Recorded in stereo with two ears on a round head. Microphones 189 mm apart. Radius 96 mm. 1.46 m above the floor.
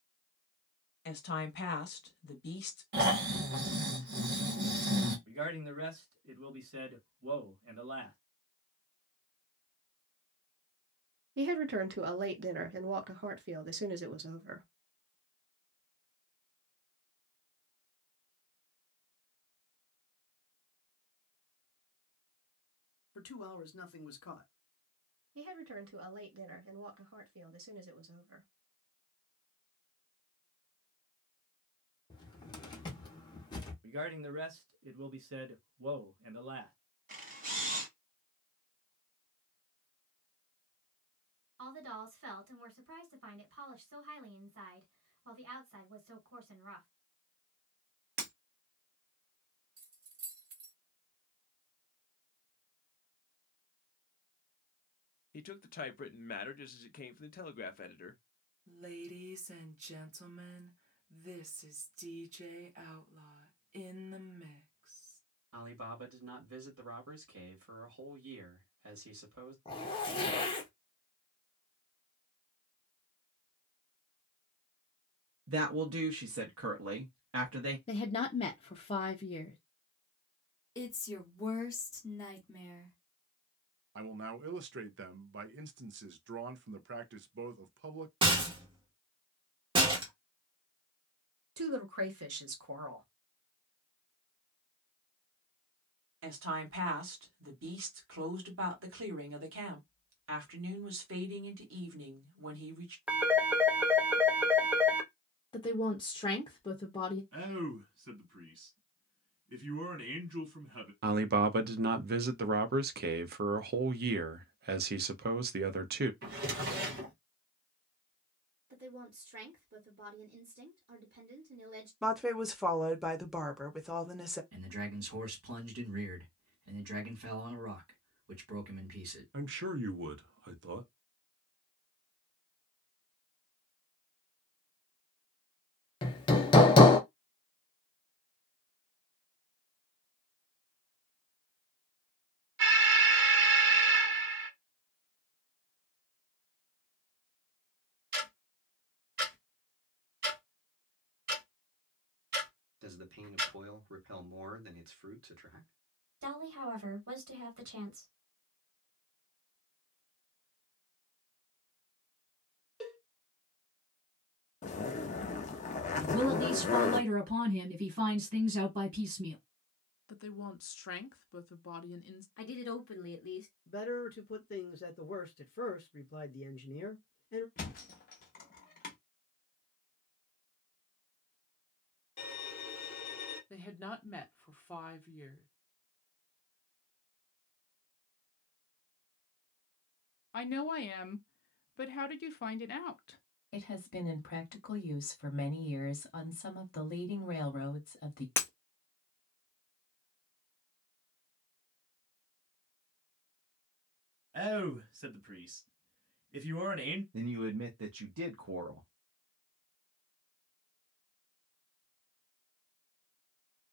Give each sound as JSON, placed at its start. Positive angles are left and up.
{"t": 1.1, "sound": "a woman speaking", "side_deg": 55, "distance_m": 0.8}
{"t": 2.9, "sound": "snoring", "side_deg": -55, "distance_m": 1.0}
{"t": 5.3, "sound": "a man speaking", "side_deg": -70, "distance_m": 1.5}
{"t": 11.4, "sound": "a woman speaking", "side_deg": -55, "distance_m": 0.7}
{"t": 23.1, "sound": "a man speaking", "side_deg": 80, "distance_m": 0.8}
{"t": 25.4, "sound": "a woman speaking", "side_deg": -70, "distance_m": 1.2}
{"t": 32.1, "sound": "a cupboard door", "side_deg": 20, "distance_m": 0.8}
{"t": 33.8, "sound": "a man speaking", "side_deg": -70, "distance_m": 0.7}
{"t": 37.1, "sound": "a camera shutter", "side_deg": -40, "distance_m": 1.3}
{"t": 41.6, "sound": "a woman speaking", "side_deg": -70, "distance_m": 1.5}
{"t": 48.2, "sound": "breaking glass", "side_deg": -45, "distance_m": 1.4}
{"t": 49.8, "sound": "keys jangling", "side_deg": -70, "distance_m": 1.4}
{"t": 55.3, "sound": "a man speaking", "side_deg": 45, "distance_m": 0.5}
{"t": 58.7, "sound": "a woman speaking", "side_deg": -35, "distance_m": 1.1}
{"t": 65.5, "sound": "a man speaking", "side_deg": -70, "distance_m": 1.2}
{"t": 69.7, "sound": "a zipper", "side_deg": 25, "distance_m": 0.8}
{"t": 75.5, "sound": "a woman speaking", "side_deg": -70, "distance_m": 0.8}
{"t": 77.9, "sound": "a woman speaking", "side_deg": 25, "distance_m": 0.5}
{"t": 80.8, "sound": "a woman speaking", "side_deg": 15, "distance_m": 0.9}
{"t": 84.0, "sound": "a man speaking", "side_deg": -55, "distance_m": 0.5}
{"t": 88.2, "sound": "a rattle", "side_deg": -25, "distance_m": 1.1}
{"t": 91.6, "sound": "a woman speaking", "side_deg": -75, "distance_m": 1.1}
{"t": 96.2, "sound": "a woman speaking", "side_deg": -60, "distance_m": 1.2}
{"t": 103.1, "sound": "a phone ringing", "side_deg": -5, "distance_m": 0.6}
{"t": 105.5, "sound": "a woman speaking", "side_deg": 20, "distance_m": 0.6}
{"t": 107.3, "sound": "a man speaking", "side_deg": -70, "distance_m": 1.6}
{"t": 111.0, "sound": "a man speaking", "side_deg": -50, "distance_m": 0.5}
{"t": 116.2, "sound": "a drawer", "side_deg": -45, "distance_m": 0.8}
{"t": 118.7, "sound": "a woman speaking", "side_deg": -45, "distance_m": 1.0}
{"t": 122.0, "sound": "a woman speaking", "side_deg": 0, "distance_m": 0.6}
{"t": 124.5, "sound": "a man speaking", "side_deg": -75, "distance_m": 1.4}
{"t": 129.3, "sound": "a man speaking", "side_deg": -55, "distance_m": 0.6}
{"t": 136.0, "sound": "hammering", "side_deg": 25, "distance_m": 0.7}
{"t": 142.6, "sound": "an alarm", "side_deg": -55, "distance_m": 1.0}
{"t": 148.1, "sound": "ticking", "side_deg": -50, "distance_m": 1.9}
{"t": 152.8, "sound": "a man speaking", "side_deg": -65, "distance_m": 1.0}
{"t": 156.2, "sound": "a woman speaking", "side_deg": -75, "distance_m": 1.4}
{"t": 162.8, "sound": "a cowbell", "side_deg": 0, "distance_m": 0.7}
{"t": 164.6, "sound": "a zipper", "side_deg": 35, "distance_m": 0.6}
{"t": 166.0, "sound": "a woman speaking", "side_deg": -35, "distance_m": 1.4}
{"t": 170.1, "sound": "a woman speaking", "side_deg": 70, "distance_m": 0.6}
{"t": 172.4, "sound": "a woman speaking", "side_deg": 80, "distance_m": 0.6}
{"t": 173.7, "sound": "a man speaking", "side_deg": 45, "distance_m": 0.6}
{"t": 177.6, "sound": "a thud", "side_deg": 45, "distance_m": 0.9}
{"t": 182.2, "sound": "a violin", "side_deg": 30, "distance_m": 1.1}
{"t": 183.5, "sound": "a woman speaking", "side_deg": 10, "distance_m": 0.9}
{"t": 190.3, "sound": "a woman speaking", "side_deg": 50, "distance_m": 0.5}
{"t": 193.5, "sound": "a woman speaking", "side_deg": 50, "distance_m": 0.8}
{"t": 198.4, "sound": "breaking glass", "side_deg": 10, "distance_m": 0.8}
{"t": 204.3, "sound": "a man speaking", "side_deg": -40, "distance_m": 1.3}
{"t": 207.1, "sound": "a man speaking", "side_deg": -65, "distance_m": 0.5}